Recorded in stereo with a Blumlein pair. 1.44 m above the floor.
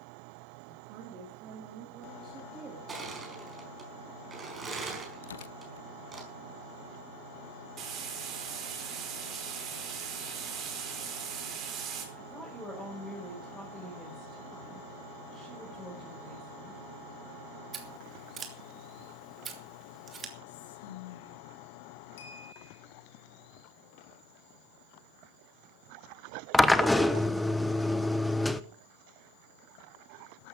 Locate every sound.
0.7 s a woman speaking: 45° right, 4 m; by 2.8 s 15° right, 3.5 m
2.9 s crushing: 15° right, 4.5 m
5.2 s tearing paper: 65° left, 0.6 m
7.8 s frying: 30° right, 4.5 m
12.2 s a woman speaking: 10° left, 6 m
17.7 s scissors: 20° right, 3 m
20.5 s whispering: 55° left, 1.9 m
22.2 s a clink: 55° left, 3.5 m
26.5 s a drill: 5° left, 0.9 m